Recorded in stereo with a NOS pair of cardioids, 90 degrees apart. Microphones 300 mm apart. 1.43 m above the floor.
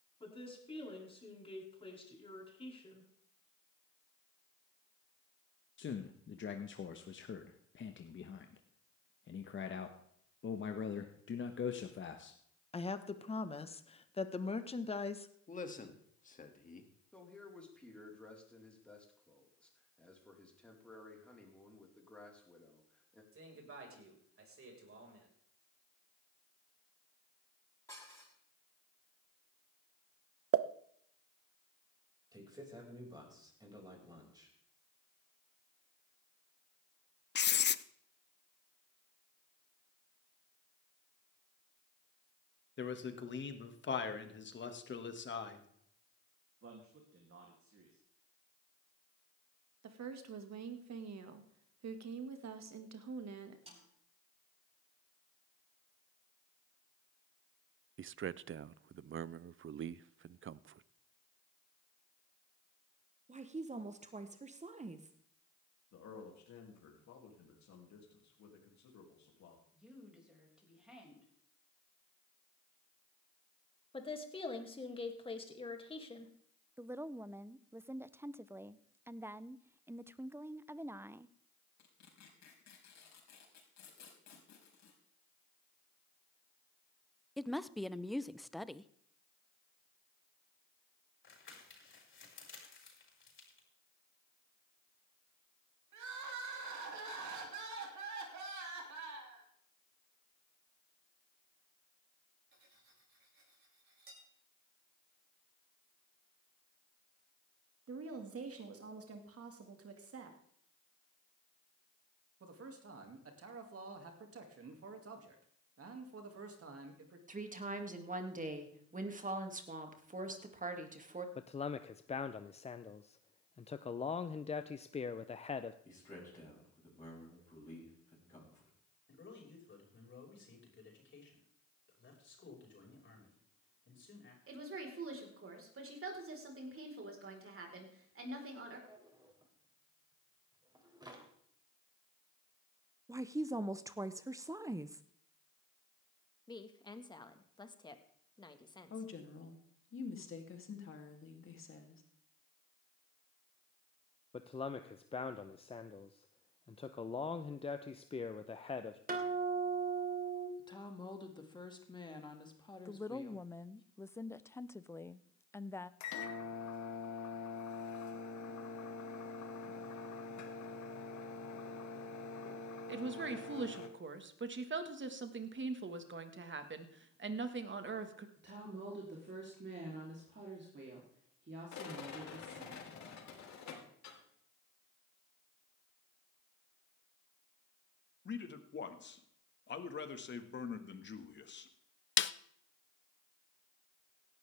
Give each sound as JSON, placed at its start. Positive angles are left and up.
{"t": 0.2, "sound": "a woman speaking", "azimuth_deg": 20, "distance_m": 8.5}
{"t": 5.8, "sound": "a man speaking", "azimuth_deg": 40, "distance_m": 1.2}
{"t": 12.7, "sound": "a woman speaking", "azimuth_deg": 20, "distance_m": 1.3}
{"t": 15.5, "sound": "a man speaking", "azimuth_deg": 25, "distance_m": 2.5}
{"t": 17.1, "sound": "a man speaking", "azimuth_deg": 5, "distance_m": 4.5}
{"t": 23.3, "sound": "a man speaking", "azimuth_deg": -45, "distance_m": 5.5}
{"t": 27.9, "sound": "dishes clattering", "azimuth_deg": 10, "distance_m": 9.5}
{"t": 30.5, "sound": "a pop", "azimuth_deg": -50, "distance_m": 0.6}
{"t": 32.3, "sound": "a man speaking", "azimuth_deg": -15, "distance_m": 6.0}
{"t": 37.4, "sound": "writing", "azimuth_deg": 35, "distance_m": 0.6}
{"t": 42.8, "sound": "a man speaking", "azimuth_deg": 40, "distance_m": 2.0}
{"t": 46.6, "sound": "a man speaking", "azimuth_deg": -45, "distance_m": 3.0}
{"t": 49.8, "sound": "a woman speaking", "azimuth_deg": -60, "distance_m": 2.0}
{"t": 53.7, "sound": "a snare drum", "azimuth_deg": -20, "distance_m": 8.5}
{"t": 58.0, "sound": "a man speaking", "azimuth_deg": -45, "distance_m": 0.5}
{"t": 63.3, "sound": "a woman speaking", "azimuth_deg": -25, "distance_m": 1.1}
{"t": 65.9, "sound": "a man speaking", "azimuth_deg": 65, "distance_m": 3.0}
{"t": 69.7, "sound": "a woman speaking", "azimuth_deg": -5, "distance_m": 6.0}
{"t": 73.9, "sound": "a woman speaking", "azimuth_deg": 20, "distance_m": 2.5}
{"t": 76.8, "sound": "a woman speaking", "azimuth_deg": -10, "distance_m": 0.7}
{"t": 81.8, "sound": "tearing paper", "azimuth_deg": 65, "distance_m": 4.5}
{"t": 87.4, "sound": "a woman speaking", "azimuth_deg": 0, "distance_m": 0.7}
{"t": 91.2, "sound": "crumpling", "azimuth_deg": 40, "distance_m": 6.0}
{"t": 95.9, "sound": "crying", "azimuth_deg": -70, "distance_m": 3.0}
{"t": 102.5, "sound": "cutlery clinking", "azimuth_deg": -45, "distance_m": 8.0}
{"t": 107.9, "sound": "a woman speaking", "azimuth_deg": -50, "distance_m": 2.0}
{"t": 112.4, "sound": "a man speaking", "azimuth_deg": -50, "distance_m": 2.5}
{"t": 117.3, "sound": "a woman speaking", "azimuth_deg": -25, "distance_m": 2.5}
{"t": 121.3, "sound": "a man speaking", "azimuth_deg": 20, "distance_m": 0.6}
{"t": 125.8, "sound": "a man speaking", "azimuth_deg": 10, "distance_m": 8.0}
{"t": 129.1, "sound": "a man speaking", "azimuth_deg": 40, "distance_m": 5.5}
{"t": 134.5, "sound": "a woman speaking", "azimuth_deg": -45, "distance_m": 4.5}
{"t": 138.9, "sound": "a drawer", "azimuth_deg": -15, "distance_m": 3.0}
{"t": 143.1, "sound": "a woman speaking", "azimuth_deg": -10, "distance_m": 0.6}
{"t": 146.5, "sound": "a woman speaking", "azimuth_deg": 15, "distance_m": 1.7}
{"t": 148.9, "sound": "a woman speaking", "azimuth_deg": 45, "distance_m": 3.0}
{"t": 154.3, "sound": "a man speaking", "azimuth_deg": 20, "distance_m": 0.8}
{"t": 159.1, "sound": "a guitar", "azimuth_deg": -30, "distance_m": 3.0}
{"t": 160.6, "sound": "a woman speaking", "azimuth_deg": 15, "distance_m": 2.0}
{"t": 162.8, "sound": "a woman speaking", "azimuth_deg": 10, "distance_m": 0.7}
{"t": 166.0, "sound": "a microwave", "azimuth_deg": 70, "distance_m": 2.0}
{"t": 172.9, "sound": "a woman speaking", "azimuth_deg": -40, "distance_m": 1.8}
{"t": 178.4, "sound": "a woman speaking", "azimuth_deg": -35, "distance_m": 3.5}
{"t": 181.7, "sound": "a rattle", "azimuth_deg": 65, "distance_m": 3.5}
{"t": 188.2, "sound": "a man speaking", "azimuth_deg": 40, "distance_m": 1.9}
{"t": 192.2, "sound": "a snare drum", "azimuth_deg": 40, "distance_m": 0.7}